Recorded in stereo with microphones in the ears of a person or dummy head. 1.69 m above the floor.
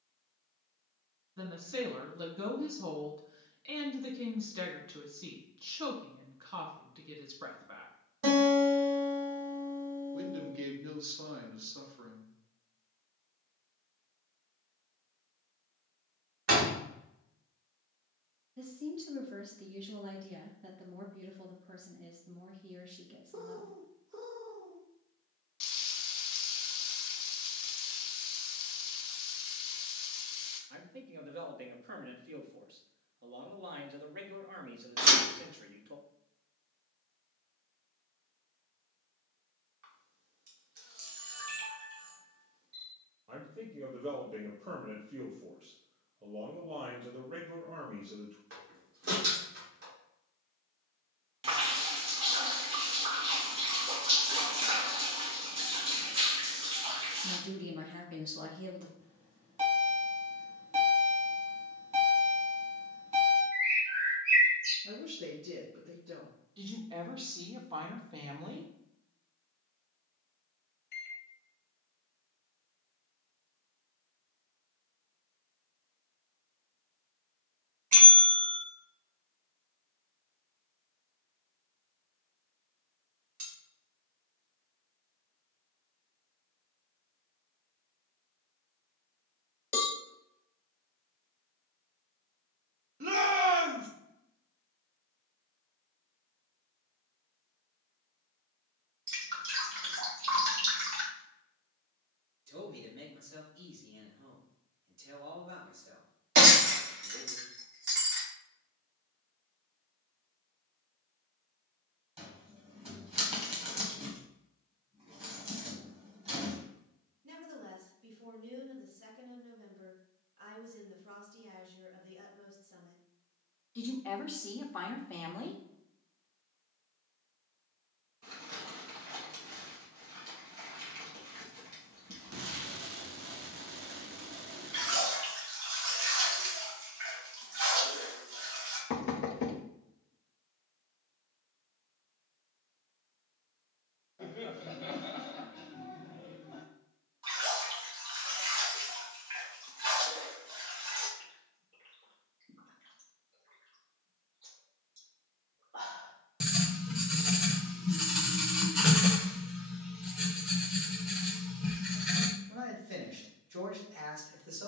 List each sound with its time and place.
1.4 s a woman speaking: 25° right (ahead or behind), 1.2 m
8.2 s a guitar: 80° right, 2 m
10.1 s a man speaking: 75° right (ahead or behind), 1.1 m
16.5 s a door slam: 55° right (ahead or behind), 1.1 m
18.6 s a woman speaking: 50° right (ahead or behind), 1.3 m
23.3 s a bird: 25° right (ahead or behind), 0.8 m
25.6 s frying: 30° left (ahead or behind), 0.7 m
30.7 s a man speaking: 55° right (ahead or behind), 0.9 m
35.0 s a thud: 45° right (ahead or behind), 1.8 m
39.8 s a camera shutter: 55° right (ahead or behind), 1.3 m
43.3 s a man speaking: 30° right (ahead or behind), 0.7 m
48.5 s a door slam: 65° right (ahead or behind), 1.7 m
51.4 s dripping: 25° right (ahead or behind), 0.6 m
57.2 s a woman speaking: 40° right (ahead or behind), 1.6 m
59.0 s a bell: 35° right (ahead or behind), 1.4 m
63.5 s a bird: 50° right (ahead or behind), 1.6 m
64.8 s a woman speaking: 40° right (ahead or behind), 2.5 m
66.6 s a woman speaking: 30° right (ahead or behind), 0.9 m
70.9 s a microwave: 60° left (ahead or behind), 0.6 m
77.9 s a bell: 40° right (ahead or behind), 1.0 m
83.4 s cutlery clinking: 55° right (ahead or behind), 1.5 m
89.7 s a cowbell: 10° left (ahead or behind), 0.9 m
93.0 s a shout: 55° right (ahead or behind), 0.9 m
99.1 s dripping: 70° right (ahead or behind), 1.8 m
102.5 s a man speaking: 55° right (ahead or behind), 2.5 m
106.3 s breaking glass: 55° right (ahead or behind), 1.5 m
112.2 s a cupboard door: 30° right (ahead or behind), 1.0 m
117.2 s a woman speaking: 45° right (ahead or behind), 2.5 m
123.8 s a woman speaking: 10° left (ahead or behind), 1.0 m
128.2 s crumpling: 35° right (ahead or behind), 1.7 m
132.3 s an explosion: 60° right (ahead or behind), 0.6 m
134.7 s a splash: 80° right, 1.1 m
138.9 s knocking: 65° left (ahead or behind), 0.7 m
144.2 s laughter: 20° left (ahead or behind), 1.1 m
147.2 s a splash: 25° right (ahead or behind), 0.7 m
151.2 s a gasp: 45° right (ahead or behind), 2.5 m
156.4 s writing: centre (ahead or behind), 0.6 m
162.5 s a man speaking: 75° right (ahead or behind), 2.5 m